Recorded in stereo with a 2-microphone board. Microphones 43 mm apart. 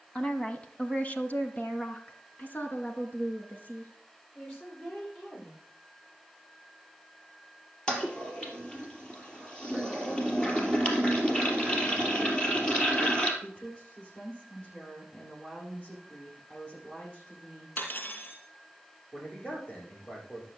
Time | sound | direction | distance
0.1 | a woman speaking | 20° left (ahead or behind) | 1.2 m
4.3 | a woman speaking | 25° left (ahead or behind) | 6.5 m
7.9 | a toilet flushing | 25° left (ahead or behind) | 3 m
13.4 | a woman speaking | 30° left (ahead or behind) | 9 m
17.8 | cutlery clinking | 50° left (ahead or behind) | 3 m
19.1 | a man speaking | 35° left (ahead or behind) | 9.5 m